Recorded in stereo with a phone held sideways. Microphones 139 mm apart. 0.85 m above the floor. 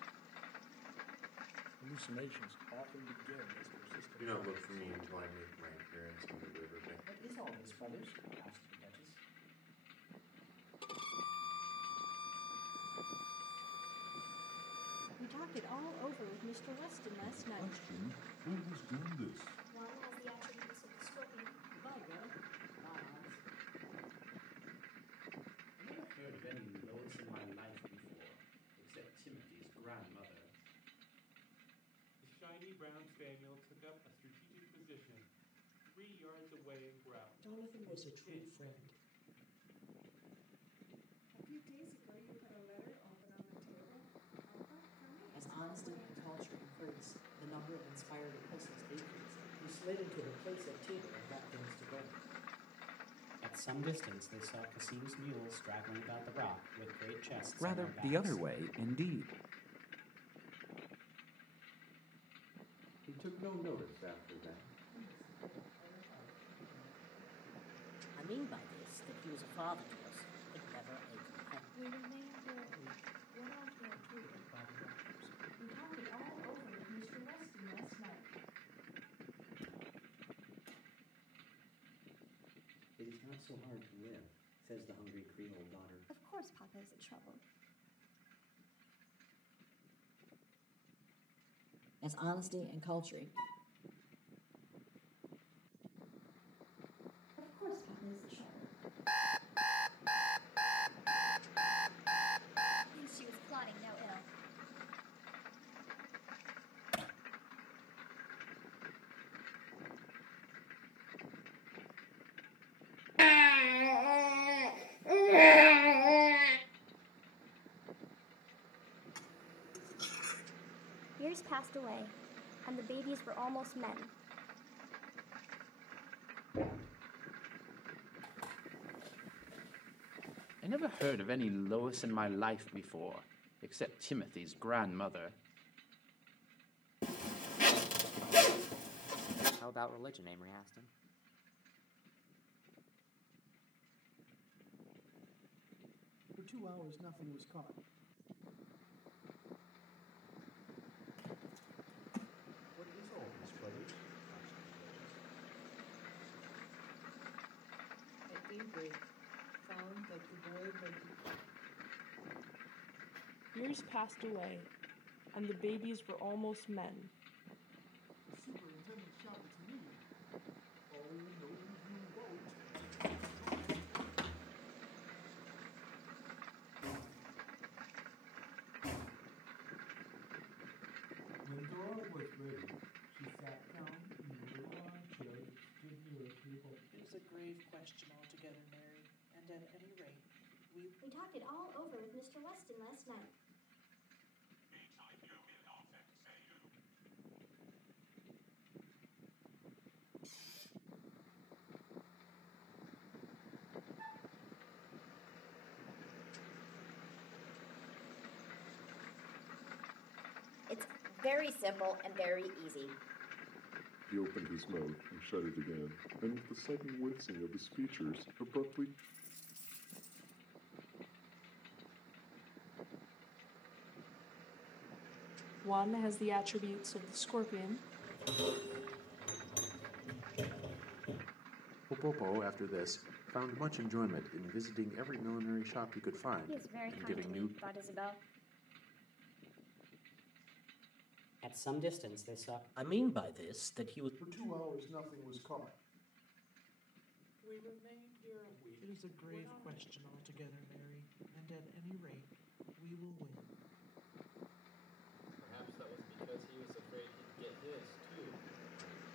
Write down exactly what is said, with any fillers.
Hallucinations often begin as persistent. Do not look for me until I make my appearance on the riverbank. What is all this, brothers? Asked the Duchess. We talked it all over with Mister Weston last night. Question, who has done this? One has the attributes of the scorpion. Vigo. Lies. I never heard of any lords in my life before, except Timothy's grandmother. The shiny brown spaniel took up a strategic position three yards away and growled. Jonathan was a true friend. A few days ago, you put a letter open on the table. As honesty and culture increased, the number of inspired epistles decreased. He slid into the place of table and got things together. At some distance, they saw Cassim's mules straggling about the rock with great chests. Rather, on their the other way, indeed. He took no notice after that. I mean by this that he was a father to us, but never a companion. We remained there a week. Went on to our treatment by the doctors. We talked it all over with Mister Weston last night. It is not so hard to live, says the hungry Creole daughter. Of course Papa is in trouble. As honesty and culture. Of course Papa is in trouble. Thinks she was plotting no ill. Years passed away, and the babies were almost men. I never heard of any Lois in my life before, except Timothy's grandmother. How about religion, Amory asked him. For two hours, nothing was caught. What is all this, brothers? At daybreak, found that the boy had... Years passed away, and the babies were almost men. The superintendent shouted to me, "Oh, no, you won't." When Dora was ready, she sat down in the little armchair that stood near a table. It was a grave question altogether, Mary, and at any rate, we... We talked it all over with Mister Weston last night. It's very simple and very easy. He opened his mouth and shut it again, and with a sudden wincing of his features, abruptly... One has the attributes of the scorpion. Popopo, after this, found much enjoyment in visiting every millinery shop he could find. He is very and kind giving to me, new... thought Isabel. At some distance, they saw... I mean by this that he was... For two hours, nothing was caught. We remained here a week. It is a grave question altogether, Mary, and at any rate, we will win. Perhaps that was because he was afraid he'd get his, too.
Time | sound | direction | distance
1.8 | a man speaking | 30° left (ahead or behind) | 0.7 m
4.2 | a man speaking | 70° left (ahead or behind) | 4.5 m
7.1 | a man speaking | 45° left (ahead or behind) | 5 m
10.8 | a violin | 35° left (ahead or behind) | 0.5 m
15.2 | a woman speaking | 45° left (ahead or behind) | 1.3 m
17.2 | a man speaking | 35° left (ahead or behind) | 1.5 m
19.7 | a woman speaking | 70° left (ahead or behind) | 2.5 m
21.7 | a man speaking | 65° left (ahead or behind) | 7.5 m
25.8 | a woman speaking | 80° left | 8 m
32.2 | a man speaking | 80° left | 7 m
37.4 | a woman speaking | 45° left (ahead or behind) | 4 m
41.3 | a woman speaking | 85° left | 6.5 m
45.3 | a woman speaking | 60° left (ahead or behind) | 3.5 m
49.6 | a man speaking | 85° left | 6.5 m
53.4 | a man speaking | 65° right (ahead or behind) | 1.1 m
57.6 | a man speaking | 15° right (ahead or behind) | 0.6 m
63.1 | a man speaking | 55° left (ahead or behind) | 3.5 m
64.9 | a woman speaking | 70° left (ahead or behind) | 9 m
68.2 | a man speaking | 15° left (ahead or behind) | 1.2 m
71.7 | a woman speaking | 55° left (ahead or behind) | 3 m
75.6 | a woman speaking | 35° left (ahead or behind) | 5.5 m
79.6 | an explosion | 50° left (ahead or behind) | 2.5 m
83.0 | a man speaking | 55° left (ahead or behind) | 3 m
86.1 | a woman speaking | 30° left (ahead or behind) | 1.6 m
92.0 | a woman speaking | 35° right (ahead or behind) | 0.8 m
93.4 | a flute | 40° left (ahead or behind) | 1.9 m
97.4 | a woman speaking | 50° left (ahead or behind) | 5 m
99.1 | an alarm clock | 10° right (ahead or behind) | 0.5 m
102.9 | a woman speaking | 80° left | 1.4 m
106.9 | a clap | 30° left (ahead or behind) | 4 m
113.2 | a baby crying | 70° left (ahead or behind) | 1.8 m
119.2 | cutlery clinking | 25° left (ahead or behind) | 1.2 m
121.2 | a woman speaking | 15° right (ahead or behind) | 0.6 m
126.5 | a thud | 80° left | 3.5 m
128.2 | footsteps | 55° left (ahead or behind) | 5 m
130.6 | a woman speaking | 5° right (ahead or behind) | 0.6 m
137.0 | a zipper | 65° left (ahead or behind) | 1.5 m
139.6 | a man speaking | 30° left (ahead or behind) | 0.5 m
146.4 | a man speaking | 45° right (ahead or behind) | 0.9 m
151.2 | footsteps | 50° left (ahead or behind) | 2.5 m
152.8 | a man speaking | 55° left (ahead or behind) | 1.8 m
158.3 | a woman speaking | 50° left (ahead or behind) | 2.5 m
161.2 | footsteps | 45° left (ahead or behind) | 10 m
163.6 | a woman speaking | 50° left (ahead or behind) | 0.6 m
168.3 | a woman speaking | 30° left (ahead or behind) | 6.5 m
172.7 | running footsteps | 65° left (ahead or behind) | 3 m
176.8 | knocking | 65° left (ahead or behind) | 3 m
181.4 | a man speaking | 60° left (ahead or behind) | 8 m
186.9 | a woman speaking | 80° left | 3.5 m
191.0 | a woman speaking | 40° left (ahead or behind) | 7.5 m
194.7 | whispering | 20° right (ahead or behind) | 0.9 m
200.2 | a squeak | 50° left (ahead or behind) | 8.5 m
204.0 | a flute | 85° left | 7.5 m
210.7 | a woman speaking | 10° right (ahead or behind) | 1.6 m
214.1 | a man speaking | 15° left (ahead or behind) | 1.2 m
219.0 | a dropped coin | 15° left (ahead or behind) | 3 m
225.6 | a woman speaking | centre (ahead or behind) | 0.9 m
228.0 | a bell | 45° left (ahead or behind) | 4 m
231.9 | a man speaking | 25° right (ahead or behind) | 0.7 m
236.5 | a woman speaking | 10° right (ahead or behind) | 0.8 m
241.4 | a man speaking | 65° left (ahead or behind) | 2.5 m
242.8 | a man speaking | centre (ahead or behind) | 0.9 m
244.2 | a man speaking | 25° left (ahead or behind) | 3 m
247.4 | a woman speaking | 40° left (ahead or behind) | 2.5 m
248.8 | a woman speaking | 60° left (ahead or behind) | 2 m
255.4 | a man speaking | 45° left (ahead or behind) | 8 m